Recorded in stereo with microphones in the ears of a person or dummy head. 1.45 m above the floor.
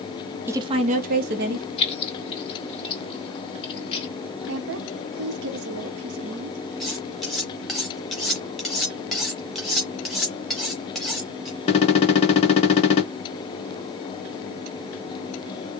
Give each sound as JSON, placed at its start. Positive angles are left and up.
{"t": 0.5, "sound": "a woman speaking", "side_deg": -15, "distance_m": 0.5}
{"t": 1.8, "sound": "keys jangling", "side_deg": 30, "distance_m": 2.0}
{"t": 4.4, "sound": "a woman speaking", "side_deg": -70, "distance_m": 0.6}
{"t": 6.8, "sound": "cutlery clinking", "side_deg": 0, "distance_m": 1.0}
{"t": 11.7, "sound": "a gunshot", "side_deg": 30, "distance_m": 1.2}